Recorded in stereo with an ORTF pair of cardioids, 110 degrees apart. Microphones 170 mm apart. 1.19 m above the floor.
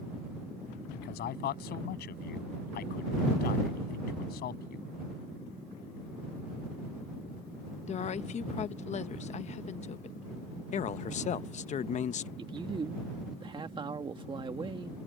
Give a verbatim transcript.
Because I thought so much of you, I couldn't have done anything to insult you. There are a few private letters I haven't opened. Errol herself stirred Main Street. If you do, the half hour will fly away.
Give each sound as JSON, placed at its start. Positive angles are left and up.
{"t": 0.9, "sound": "a man speaking", "azimuth_deg": 70}
{"t": 7.9, "sound": "a woman speaking", "azimuth_deg": 40}
{"t": 10.7, "sound": "a man speaking", "azimuth_deg": 45}
{"t": 12.4, "sound": "a man speaking", "azimuth_deg": -30}